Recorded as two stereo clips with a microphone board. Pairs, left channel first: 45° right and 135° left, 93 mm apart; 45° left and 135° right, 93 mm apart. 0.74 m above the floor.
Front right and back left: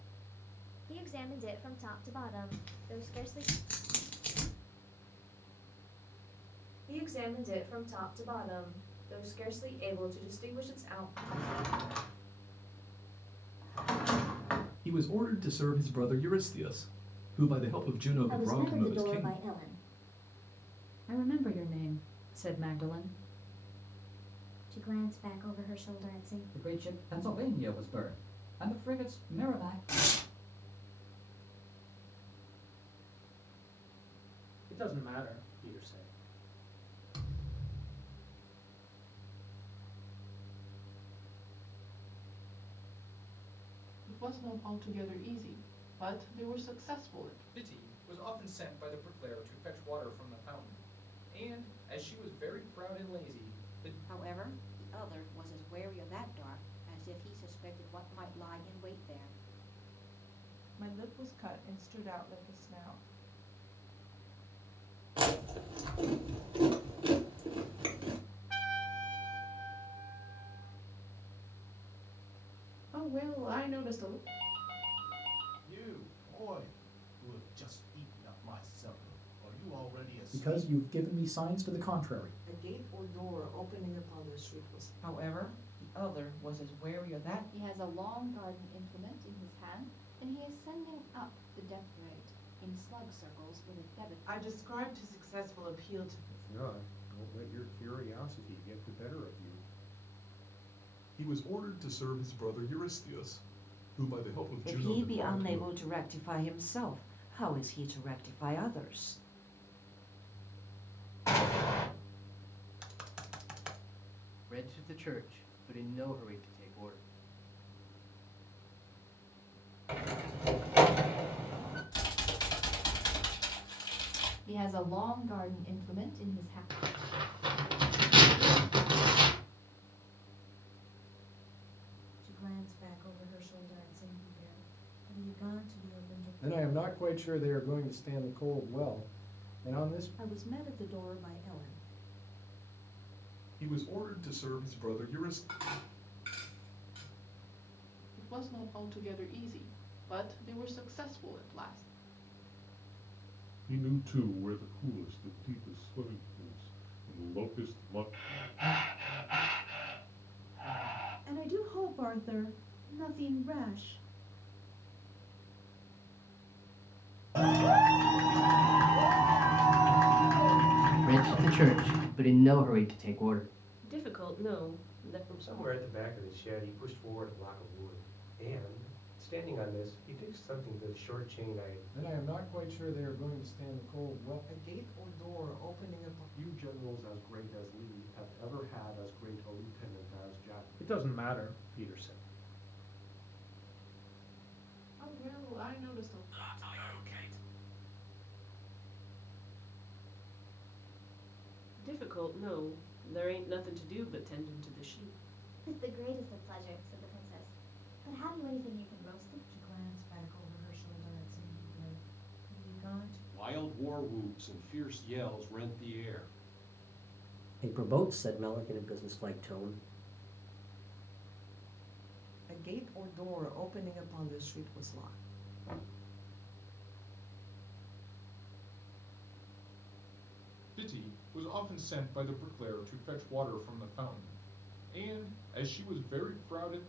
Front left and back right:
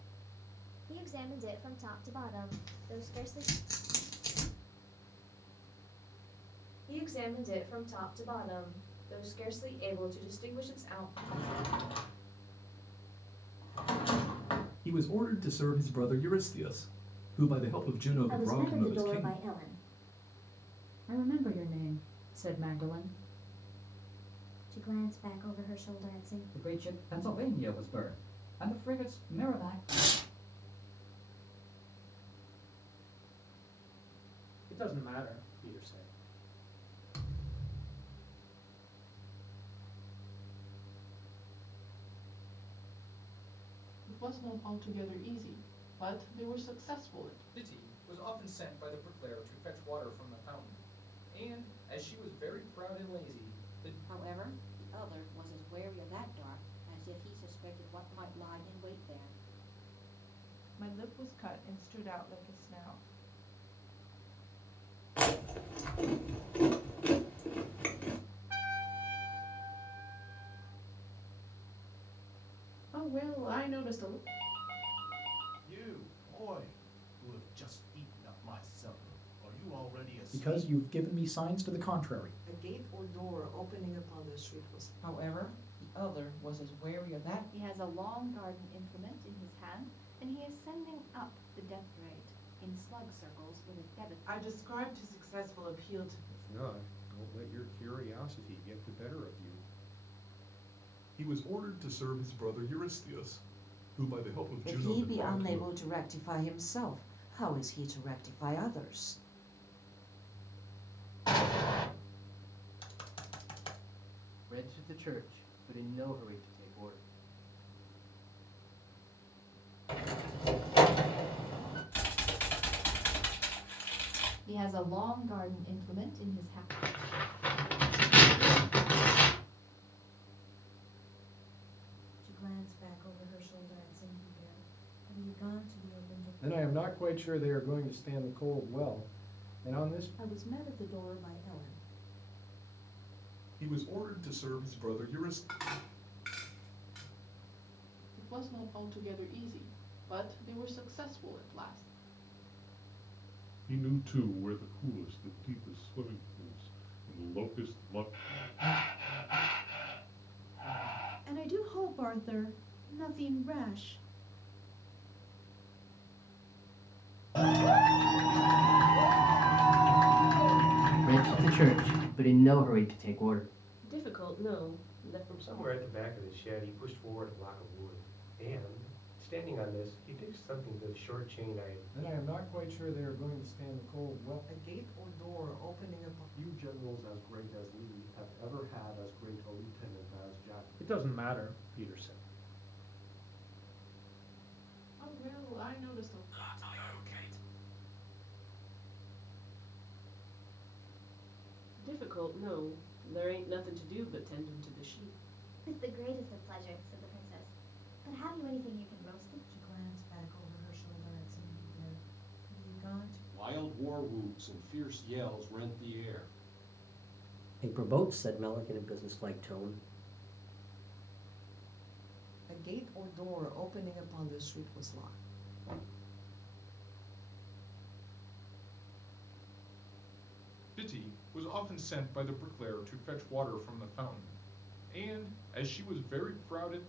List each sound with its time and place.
0.9 s a woman speaking: 115° right, 0.6 m
2.5 s tearing paper: 25° left, 0.7 m
6.9 s a woman speaking: 75° left, 1.3 m
11.2 s a drawer: 40° left, 0.6 m
14.8 s a man speaking: 75° left, 0.6 m
18.3 s a woman speaking: 160° left, 1.1 m
21.1 s a woman speaking: 140° right, 0.8 m
24.7 s a woman speaking: 60° left, 0.9 m
26.5 s a man speaking: 85° left, 0.9 m
29.9 s tearing paper: 105° right, 1.1 m
34.7 s a man speaking: 90° left, 1.2 m
37.1 s a thud: 105° left, 0.8 m
44.1 s a woman speaking: 70° left, 1.6 m
47.5 s a man speaking: 55° left, 1.4 m
54.1 s a woman speaking: 125° right, 0.8 m
60.8 s a woman speaking: 95° left, 0.7 m
65.2 s chewing: 120° left, 0.8 m
68.5 s a trumpet: 125° right, 1.0 m
72.9 s a woman speaking: 90° left, 1.1 m
74.3 s a ringtone: 105° left, 0.7 m
75.7 s a man speaking: 135° left, 1.5 m
80.3 s a man speaking: 130° left, 0.7 m
82.5 s a woman speaking: 155° left, 1.2 m
85.0 s a woman speaking: 20° left, 1.1 m
87.5 s a woman speaking: 160° left, 0.9 m
94.3 s a woman speaking: 165° left, 1.5 m
96.3 s a man speaking: 55° right, 0.6 m
101.2 s a man speaking: 80° right, 0.8 m
104.7 s a woman speaking: 15° left, 0.6 m
111.3 s an explosion: 10° left, 1.0 m
112.8 s typing on a keyboard: 55° left, 0.6 m
114.5 s a man speaking: 135° right, 0.7 m
119.9 s a door slam: 65° left, 1.3 m
121.9 s typing on a keyboard: 20° right, 0.8 m
124.5 s a woman speaking: 115° right, 1.6 m
126.7 s tearing paper: 115° left, 0.6 m
132.2 s a woman speaking: 100° left, 1.2 m
136.4 s a man speaking: 15° right, 0.8 m
140.2 s a woman speaking: 40° left, 0.8 m
143.6 s a man speaking: 95° right, 1.1 m
145.5 s dishes clattering: 135° left, 0.9 m
148.2 s a woman speaking: 125° right, 0.9 m
153.7 s a man speaking: 115° left, 0.7 m
158.1 s breathing: 50° left, 1.2 m
161.3 s a woman speaking: 130° left, 0.6 m
167.3 s a clap: 75° left, 1.2 m
171.1 s a man speaking: 70° left, 0.9 m
173.8 s a woman speaking: 35° left, 0.7 m
175.3 s a man speaking: 20° right, 1.4 m
181.9 s a man speaking: 15° right, 1.5 m
184.5 s a woman speaking: 20° right, 1.4 m
186.3 s a man speaking: 125° right, 1.5 m
190.8 s a man speaking: 90° right, 0.5 m
195.0 s a woman speaking: 70° left, 1.5 m
196.3 s whispering: 80° left, 0.6 m
201.8 s a woman speaking: 135° right, 0.8 m
205.7 s a woman speaking: 170° left, 1.1 m
209.5 s a woman speaking: 20° left, 1.4 m
213.3 s a man speaking: 120° right, 0.9 m
217.6 s a man speaking: 175° left, 0.5 m
222.5 s a woman speaking: 165° right, 0.6 m
225.7 s knocking: 115° right, 0.7 m
230.8 s a man speaking: 125° left, 0.8 m